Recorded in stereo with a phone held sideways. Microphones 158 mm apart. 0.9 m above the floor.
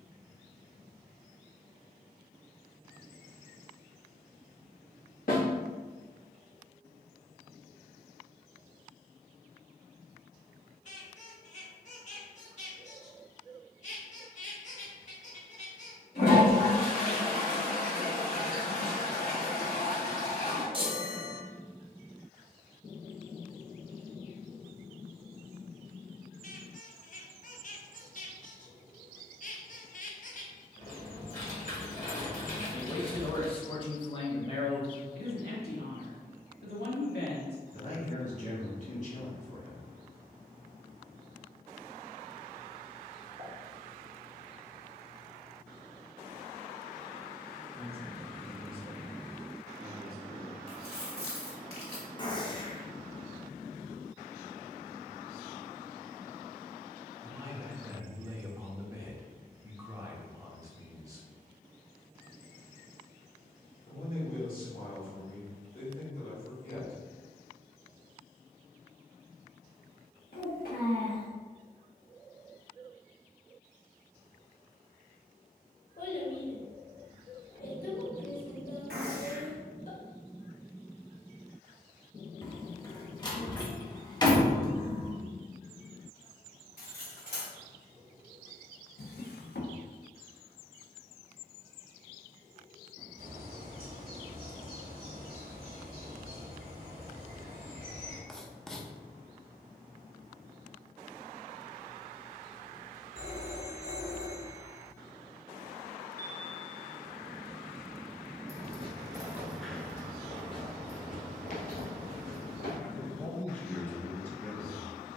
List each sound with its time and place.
5.3 s a snare drum: 60° left (ahead or behind), 1.9 m
10.8 s a squeak: 50° left (ahead or behind), 1.1 m
16.1 s a toilet flushing: 75° left (ahead or behind), 2.0 m
20.7 s a chime: 30° right (ahead or behind), 1.1 m
26.4 s a squeak: 55° left (ahead or behind), 0.6 m
30.8 s typing on a keyboard: 55° left (ahead or behind), 1.9 m
32.7 s a man speaking: 35° left (ahead or behind), 1.1 m
35.1 s a woman speaking: 80° left, 1.6 m
37.7 s a man speaking: 50° left (ahead or behind), 1.8 m
43.4 s a pop: 55° right (ahead or behind), 1.1 m
47.8 s a man speaking: 70° right (ahead or behind), 1.4 m
50.7 s keys jangling: 75° right (ahead or behind), 1.6 m
52.2 s a gunshot: 30° left (ahead or behind), 0.9 m
57.2 s a man speaking: 20° right (ahead or behind), 1.0 m
63.9 s a man speaking: 60° left (ahead or behind), 1.9 m
70.3 s a child speaking: 70° left (ahead or behind), 1.2 m
76.0 s a child speaking: 60° left (ahead or behind), 1.5 m
78.9 s a gunshot: 85° right, 0.8 m
82.4 s a door slam: 30° left (ahead or behind), 1.1 m
86.8 s cutlery clinking: 70° left (ahead or behind), 1.9 m
89.0 s a drawer: 85° left, 0.6 m
93.2 s a bird: 65° right (ahead or behind), 1.6 m
98.3 s writing: 5° left (ahead or behind), 0.6 m
103.2 s a phone ringing: 45° right (ahead or behind), 1.6 m
106.2 s a chime: 60° left (ahead or behind), 0.7 m
108.5 s footsteps: 45° right (ahead or behind), 1.1 m; by 112.7 s 65° left (ahead or behind), 2 m
112.8 s a man speaking: 10° left (ahead or behind), 0.7 m